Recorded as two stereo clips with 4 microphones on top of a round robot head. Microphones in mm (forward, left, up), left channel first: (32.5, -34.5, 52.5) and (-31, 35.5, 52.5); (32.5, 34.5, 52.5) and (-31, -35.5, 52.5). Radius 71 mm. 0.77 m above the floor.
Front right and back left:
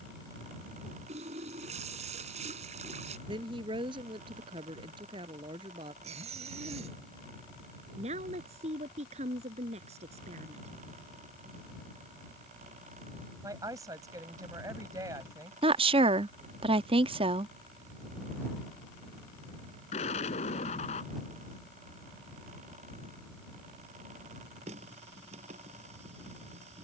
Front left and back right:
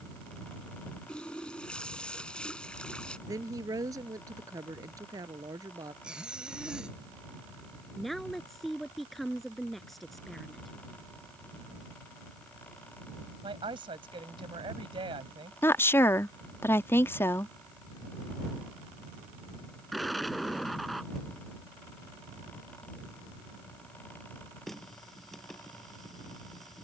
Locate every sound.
1.1 s a running tap: 130° left
3.3 s a woman speaking: 170° left
6.0 s a zipper: 145° left
8.0 s a woman speaking: 135° left
13.4 s a woman speaking: 170° right
15.6 s a woman speaking: 115° left
19.9 s an explosion: 40° right
24.7 s a running tap: 135° left